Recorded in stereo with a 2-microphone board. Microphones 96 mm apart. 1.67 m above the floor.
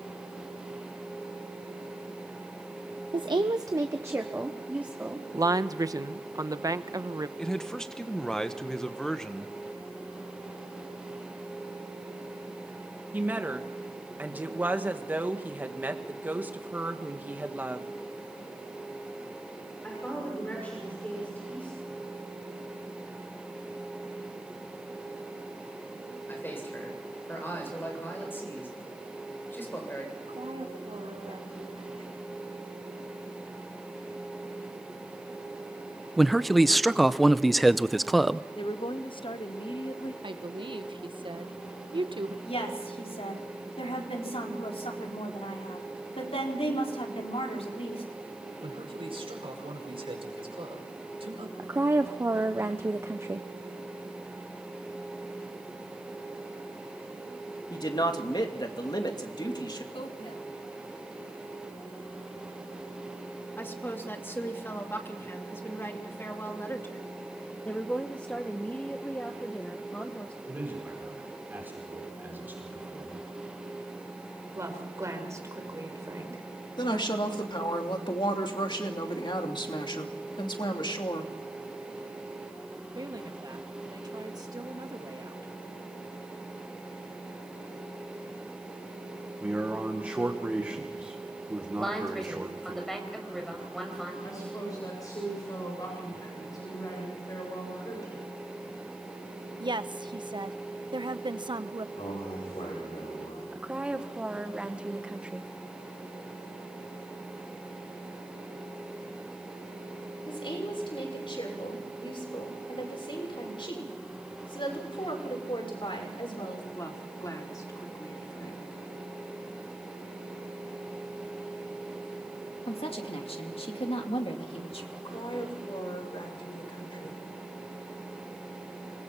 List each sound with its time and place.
3.1 s a woman speaking: 60° right (ahead or behind), 0.7 m; by 5.2 s 15° right (ahead or behind), 1.9 m
5.3 s a woman speaking: 40° right (ahead or behind), 1.0 m
7.4 s a man speaking: 5° left (ahead or behind), 1.5 m
13.1 s a woman speaking: 20° right (ahead or behind), 1.8 m
19.8 s a woman speaking: 15° left (ahead or behind), 6.5 m
26.3 s a man speaking: 20° left (ahead or behind), 7.5 m
30.2 s a woman speaking: 80° right, 4 m
36.2 s a man speaking: centre (ahead or behind), 0.7 m
38.6 s a woman speaking: 60° left (ahead or behind), 0.9 m
40.2 s a woman speaking: 55° right (ahead or behind), 1.1 m
42.5 s a woman speaking: 80° left, 4.5 m
48.6 s a man speaking: 70° right (ahead or behind), 5 m
51.6 s a woman speaking: 25° right (ahead or behind), 0.8 m
57.7 s a man speaking: 50° left (ahead or behind), 2.5 m
59.9 s a woman speaking: 65° left (ahead or behind), 3 m
63.6 s a woman speaking: 25° left (ahead or behind), 2.5 m
67.7 s a woman speaking: 15° left (ahead or behind), 1.1 m
70.5 s a man speaking: 20° right (ahead or behind), 5 m
74.5 s a woman speaking: 30° right (ahead or behind), 5.5 m
76.8 s a woman speaking: 55° left (ahead or behind), 3 m
83.0 s a woman speaking: 45° right (ahead or behind), 2.5 m
89.4 s a man speaking: 20° right (ahead or behind), 2 m
91.8 s a woman speaking: 5° left (ahead or behind), 7 m
94.2 s a woman speaking: 40° left (ahead or behind), 8 m
99.6 s a woman speaking: 50° right (ahead or behind), 1.0 m
102.0 s a man speaking: 85° left, 6 m
103.5 s a woman speaking: 10° right (ahead or behind), 1.6 m
110.3 s a woman speaking: 60° left (ahead or behind), 6.5 m
116.7 s a woman speaking: 35° left (ahead or behind), 4.5 m
122.7 s a woman speaking: 75° left (ahead or behind), 2.5 m
124.9 s a woman speaking: 60° left (ahead or behind), 5.5 m